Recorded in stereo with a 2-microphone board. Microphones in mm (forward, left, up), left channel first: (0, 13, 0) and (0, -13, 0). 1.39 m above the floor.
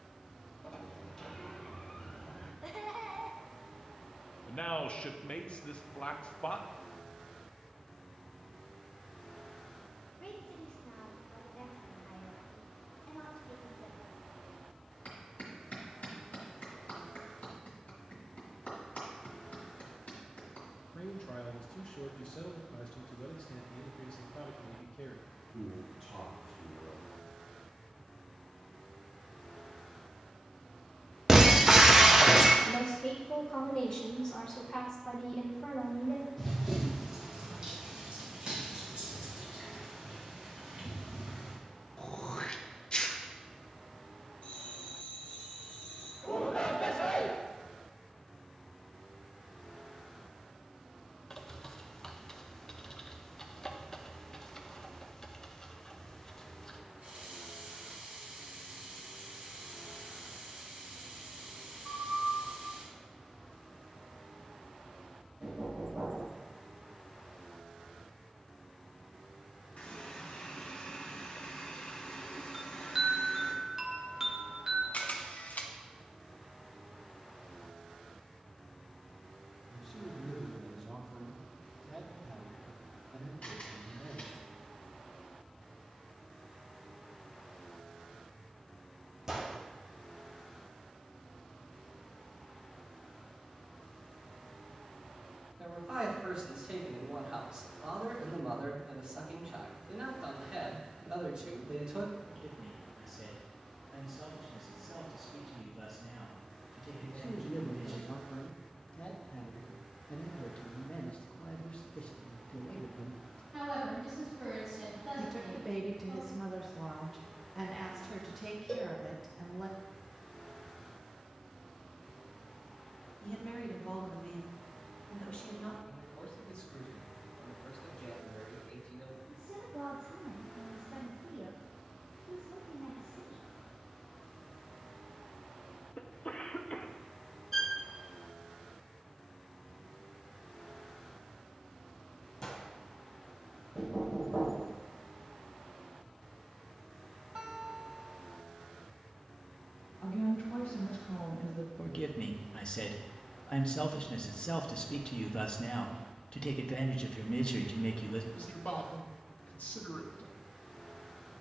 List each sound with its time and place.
0.6 s a sliding door: 25° left (ahead or behind), 1.0 m
2.6 s laughter: 15° right (ahead or behind), 0.7 m
4.5 s a man speaking: 45° left (ahead or behind), 0.5 m
10.2 s a woman speaking: 50° left (ahead or behind), 1.3 m
15.1 s a clap: 75° left (ahead or behind), 1.8 m
20.8 s a man speaking: 55° left (ahead or behind), 0.6 m
25.5 s a man speaking: 30° right (ahead or behind), 1.8 m
31.3 s breaking glass: 15° right (ahead or behind), 0.7 m
32.6 s a woman speaking: 30° left (ahead or behind), 0.7 m
36.4 s running footsteps: 10° left (ahead or behind), 2 m; by 41.6 s 60° right (ahead or behind), 7 m
42.0 s throat clearing: 35° left (ahead or behind), 0.6 m
44.4 s a bell: 65° left (ahead or behind), 2 m
46.2 s a shout: 30° left (ahead or behind), 0.6 m
51.3 s a bird: 25° left (ahead or behind), 0.5 m
57.0 s a running tap: 60° right (ahead or behind), 1.7 m
61.8 s a flute: 5° left (ahead or behind), 2.0 m
65.4 s knocking: 35° right (ahead or behind), 2 m
69.8 s a running tap: 60° left (ahead or behind), 1.1 m
72.5 s a chime: 20° right (ahead or behind), 0.7 m
74.9 s a camera shutter: 80° left, 0.6 m
79.7 s a man speaking: centre (ahead or behind), 1.4 m
83.4 s a camera shutter: 65° left (ahead or behind), 2 m
89.3 s a gunshot: 15° right (ahead or behind), 1.2 m
95.6 s a man speaking: 35° right (ahead or behind), 1.8 m
102.2 s a man speaking: centre (ahead or behind), 1.6 m
107.0 s a man speaking: 50° left (ahead or behind), 0.8 m
113.5 s a woman speaking: 5° right (ahead or behind), 3 m
115.2 s a woman speaking: centre (ahead or behind), 0.7 m
118.7 s a cowbell: 25° left (ahead or behind), 0.8 m
123.2 s a woman speaking: 50° left (ahead or behind), 1.6 m
125.9 s a man speaking: 65° left (ahead or behind), 1.8 m
129.3 s a woman speaking: 70° right (ahead or behind), 2.5 m
136.0 s a cough: 50° left (ahead or behind), 0.6 m
137.5 s a violin: 15° left (ahead or behind), 0.6 m
142.4 s a gunshot: 25° left (ahead or behind), 0.9 m
143.8 s knocking: 5° right (ahead or behind), 0.6 m
147.3 s a guitar: 45° right (ahead or behind), 0.8 m
150.0 s a woman speaking: 80° left, 1.7 m
151.8 s a man speaking: 35° left (ahead or behind), 0.7 m
158.3 s a man speaking: 75° left (ahead or behind), 0.9 m